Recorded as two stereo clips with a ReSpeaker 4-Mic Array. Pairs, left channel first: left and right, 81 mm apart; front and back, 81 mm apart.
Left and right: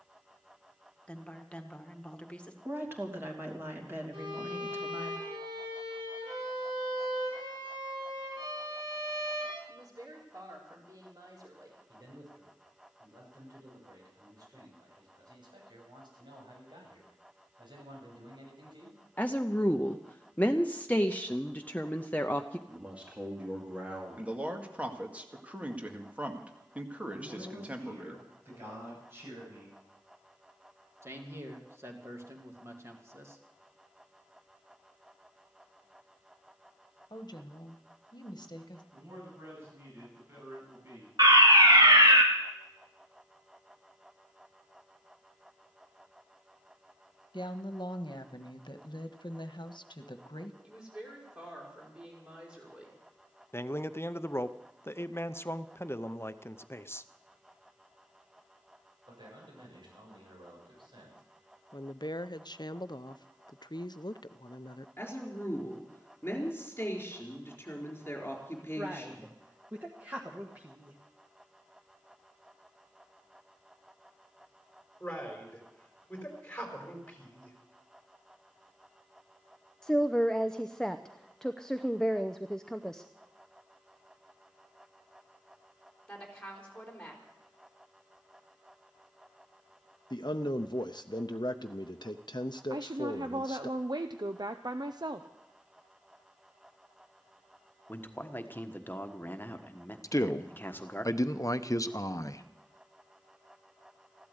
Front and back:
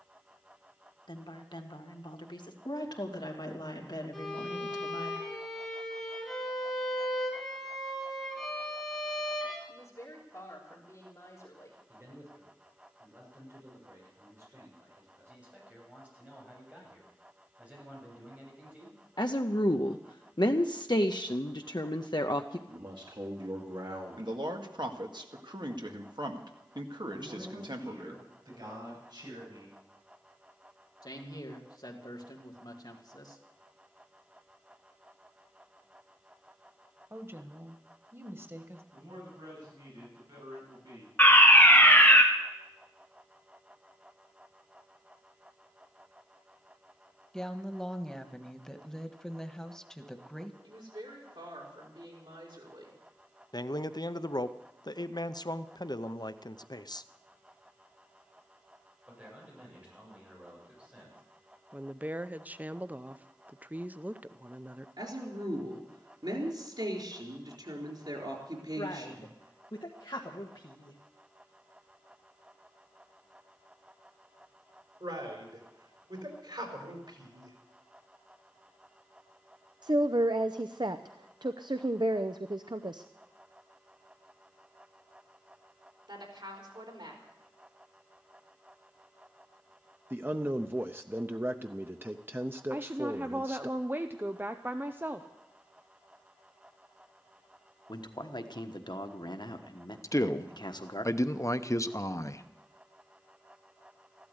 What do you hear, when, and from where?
1.1 s a woman speaking: 15° left, 1.7 m
2.6 s a woman speaking: 30° right, 3 m
4.1 s a violin: 85° right, 5 m
9.7 s a woman speaking: 50° right, 3.5 m
11.9 s a man speaking: 125° right, 7 m
15.3 s a man speaking: 110° right, 7 m
19.2 s a woman speaking: 20° left, 0.7 m
22.7 s a man speaking: 165° right, 2 m
24.2 s a man speaking: 160° right, 1.9 m
27.1 s a man speaking: 150° right, 9.5 m
31.0 s a man speaking: 35° right, 2.5 m
37.1 s a woman speaking: 120° left, 1.5 m
38.9 s a man speaking: 150° right, 10 m
41.2 s a fire alarm: 70° right, 2.5 m
47.3 s a woman speaking: 80° left, 1.2 m
50.6 s a woman speaking: 170° right, 6 m
53.5 s a man speaking: 30° left, 0.7 m
59.1 s a man speaking: 105° right, 7.5 m
61.7 s a woman speaking: 110° left, 0.6 m
65.0 s a woman speaking: 150° left, 4 m
68.8 s a man speaking: 20° right, 1.5 m
75.0 s a man speaking: 165° left, 4.5 m
79.8 s a woman speaking: 170° left, 0.6 m
86.1 s a woman speaking: 165° left, 4 m
90.1 s a man speaking: 115° left, 0.7 m
92.7 s a woman speaking: 115° right, 0.6 m
97.9 s a man speaking: 25° left, 1.2 m
100.0 s a man speaking: 45° left, 0.8 m